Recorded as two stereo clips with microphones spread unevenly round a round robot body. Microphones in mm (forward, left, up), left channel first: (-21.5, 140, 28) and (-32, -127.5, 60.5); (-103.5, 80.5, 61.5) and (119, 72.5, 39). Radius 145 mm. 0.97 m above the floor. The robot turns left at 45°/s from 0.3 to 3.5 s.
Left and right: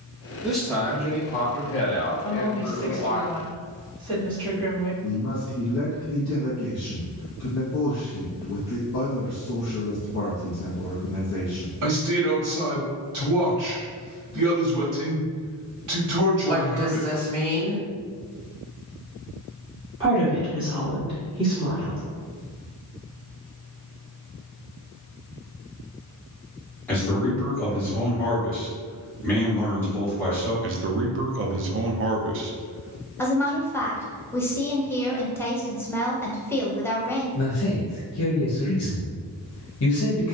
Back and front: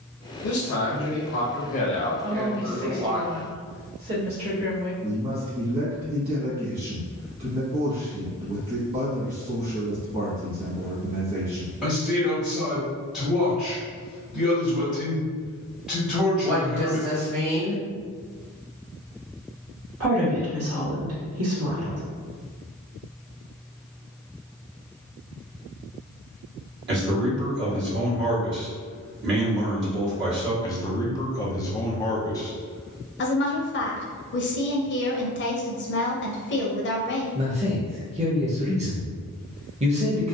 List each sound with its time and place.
0.4 s a man speaking: straight behind, 1.2 m; by 3.2 s 55° left, 1.2 m
2.2 s a woman speaking: 40° left, 1.7 m; by 4.9 s 15° right, 1.7 m
5.0 s a man speaking: 55° left, 1.3 m
11.8 s a man speaking: 85° right, 1.6 m
16.4 s a woman speaking: 15° left, 1.7 m
20.0 s a woman speaking: 20° right, 1.9 m
26.9 s a man speaking: 10° left, 1.5 m
30.6 s a man speaking: 110° right, 0.6 m
33.2 s a woman speaking: 160° left, 0.8 m
37.4 s a man speaking: 60° left, 0.8 m